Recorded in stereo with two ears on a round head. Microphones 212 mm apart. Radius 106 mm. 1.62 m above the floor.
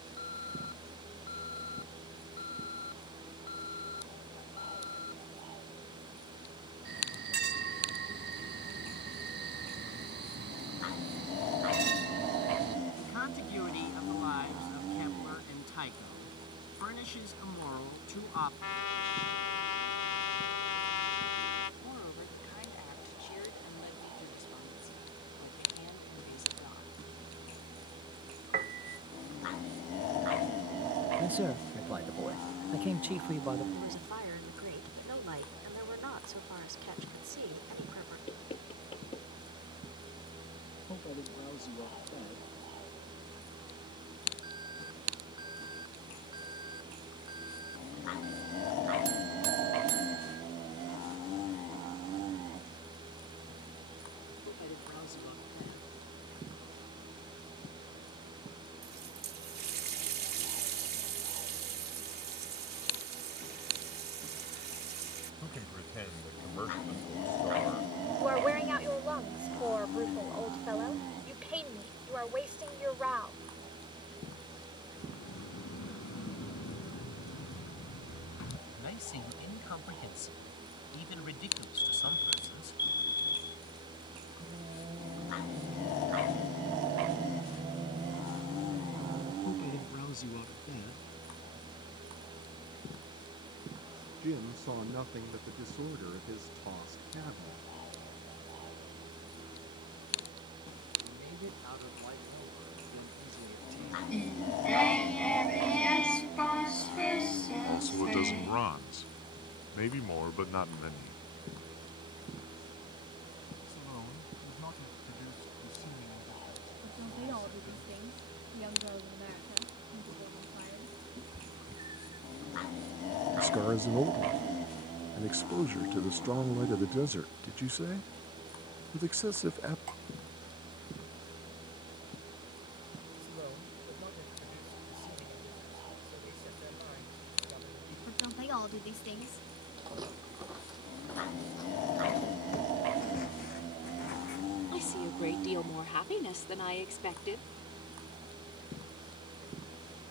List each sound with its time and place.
0.2 s an alarm: 30° left (ahead or behind)
6.8 s a bell: 45° right (ahead or behind)
13.0 s a man speaking: 65° left (ahead or behind)
18.6 s a trumpet: 80° left
21.8 s a woman speaking: 80° left
28.5 s a piano: 30° right (ahead or behind)
31.2 s a man speaking: 5° right (ahead or behind)
33.7 s a woman speaking: 80° right
38.3 s knocking: 25° left (ahead or behind)
40.9 s a man speaking: 25° left (ahead or behind)
44.4 s an alarm: 20° right (ahead or behind)
49.0 s a buzzer: 75° right (ahead or behind)
54.5 s a man speaking: 75° left (ahead or behind)
58.8 s a running tap: 40° right (ahead or behind)
65.4 s a man speaking: 10° left (ahead or behind)
68.2 s a woman speaking: 5° right (ahead or behind)
75.0 s a sliding door: 60° left (ahead or behind)
78.7 s a man speaking: 70° left (ahead or behind)
81.8 s a fire alarm: 10° right (ahead or behind)
84.4 s singing: 30° right (ahead or behind)
89.5 s a man speaking: 35° left (ahead or behind)
94.2 s a man speaking: 50° right (ahead or behind)
101.0 s a man speaking: 75° right (ahead or behind)
104.1 s singing: 5° left (ahead or behind)
107.6 s a man speaking: 75° left (ahead or behind)
113.6 s a man speaking: 90° left
116.8 s a woman speaking: 45° right (ahead or behind)
121.2 s a cat meowing: 20° right (ahead or behind)
123.4 s a man speaking: 10° right (ahead or behind)
129.9 s dripping: 85° right
133.2 s a man speaking: 40° right (ahead or behind)
138.1 s a woman speaking: 60° left (ahead or behind)
139.8 s footsteps: 25° right (ahead or behind); by 144.5 s 50° left (ahead or behind)
144.7 s a woman speaking: 25° left (ahead or behind)